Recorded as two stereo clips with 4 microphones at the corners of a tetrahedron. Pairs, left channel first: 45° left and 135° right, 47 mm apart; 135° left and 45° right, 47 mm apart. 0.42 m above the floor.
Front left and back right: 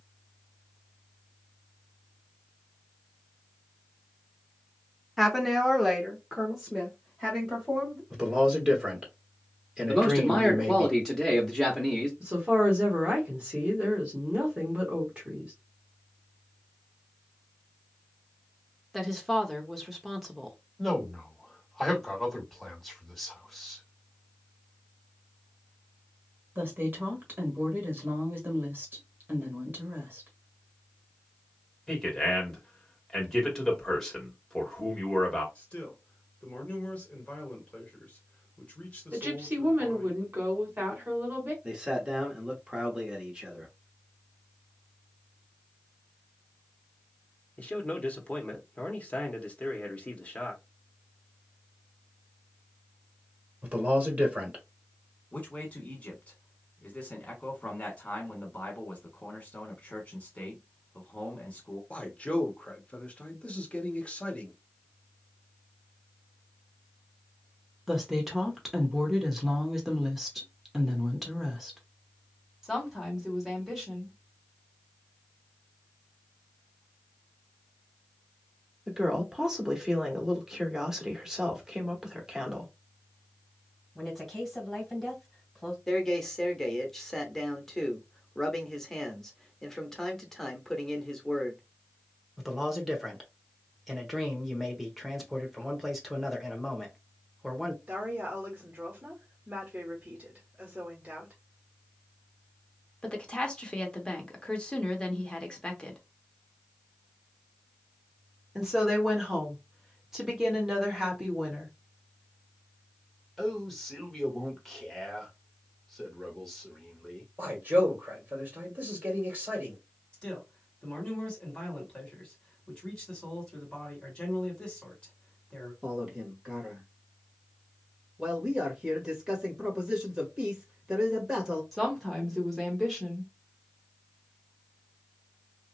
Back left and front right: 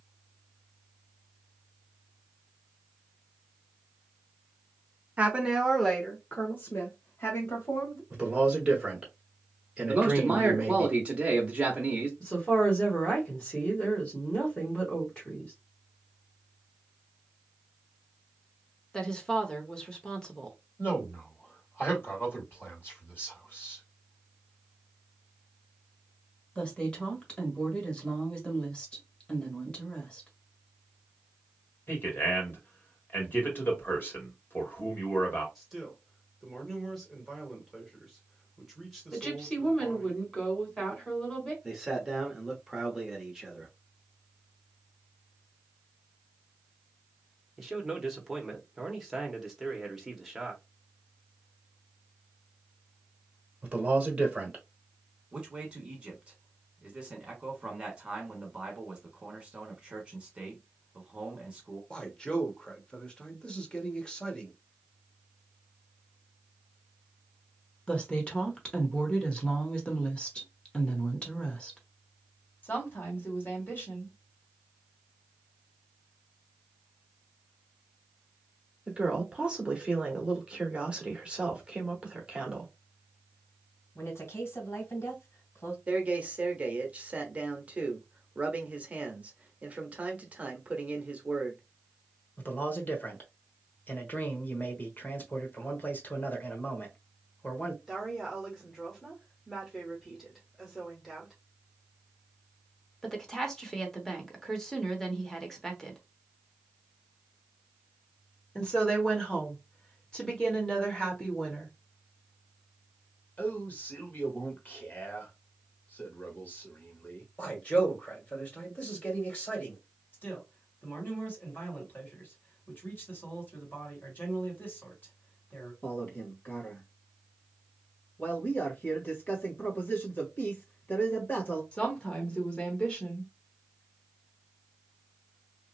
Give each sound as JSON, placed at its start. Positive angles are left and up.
{"t": 5.2, "sound": "a woman speaking", "azimuth_deg": -45, "distance_m": 0.9}
{"t": 8.1, "sound": "a man speaking", "azimuth_deg": -75, "distance_m": 1.2}
{"t": 9.9, "sound": "a man speaking", "azimuth_deg": -35, "distance_m": 0.8}
{"t": 12.2, "sound": "a woman speaking", "azimuth_deg": 175, "distance_m": 1.3}
{"t": 18.9, "sound": "a woman speaking", "azimuth_deg": 140, "distance_m": 0.8}
{"t": 20.8, "sound": "a man speaking", "azimuth_deg": 135, "distance_m": 2.0}
{"t": 26.6, "sound": "a woman speaking", "azimuth_deg": -160, "distance_m": 1.5}
{"t": 31.9, "sound": "a man speaking", "azimuth_deg": 125, "distance_m": 1.6}
{"t": 35.5, "sound": "a man speaking", "azimuth_deg": 40, "distance_m": 1.3}
{"t": 39.1, "sound": "a woman speaking", "azimuth_deg": -155, "distance_m": 2.0}
{"t": 41.6, "sound": "a man speaking", "azimuth_deg": -110, "distance_m": 1.0}
{"t": 47.6, "sound": "a man speaking", "azimuth_deg": 45, "distance_m": 0.8}
{"t": 53.6, "sound": "a man speaking", "azimuth_deg": -95, "distance_m": 1.0}
{"t": 55.3, "sound": "a man speaking", "azimuth_deg": 5, "distance_m": 1.3}
{"t": 61.9, "sound": "a man speaking", "azimuth_deg": 85, "distance_m": 0.9}
{"t": 67.9, "sound": "a woman speaking", "azimuth_deg": 150, "distance_m": 1.0}
{"t": 72.6, "sound": "a woman speaking", "azimuth_deg": 145, "distance_m": 1.9}
{"t": 78.9, "sound": "a woman speaking", "azimuth_deg": -65, "distance_m": 1.1}
{"t": 84.0, "sound": "a woman speaking", "azimuth_deg": 135, "distance_m": 2.0}
{"t": 85.9, "sound": "a man speaking", "azimuth_deg": -30, "distance_m": 0.9}
{"t": 92.4, "sound": "a man speaking", "azimuth_deg": 140, "distance_m": 1.0}
{"t": 97.9, "sound": "a woman speaking", "azimuth_deg": -135, "distance_m": 1.1}
{"t": 103.0, "sound": "a woman speaking", "azimuth_deg": 75, "distance_m": 0.9}
{"t": 108.5, "sound": "a woman speaking", "azimuth_deg": 165, "distance_m": 1.3}
{"t": 113.4, "sound": "a man speaking", "azimuth_deg": 130, "distance_m": 1.4}
{"t": 117.4, "sound": "a man speaking", "azimuth_deg": -175, "distance_m": 1.8}
{"t": 120.1, "sound": "a man speaking", "azimuth_deg": 110, "distance_m": 2.0}
{"t": 125.8, "sound": "a man speaking", "azimuth_deg": 150, "distance_m": 1.5}
{"t": 131.7, "sound": "a woman speaking", "azimuth_deg": 135, "distance_m": 0.9}